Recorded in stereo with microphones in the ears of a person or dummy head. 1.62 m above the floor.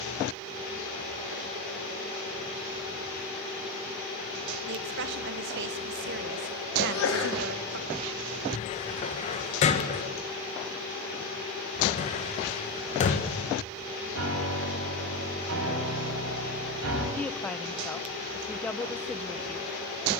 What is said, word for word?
The expression on his face was serious and singularly puckered. He deified himself as he doubled a signal to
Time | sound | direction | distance
4.7 | a woman speaking | 65° right (ahead or behind) | 1.7 m
6.8 | a sneeze | 85° left | 3.5 m
8.5 | a cupboard door | 40° left (ahead or behind) | 1.7 m
14.1 | a piano | 85° right | 4.5 m
17.2 | a woman speaking | 5° left (ahead or behind) | 1.1 m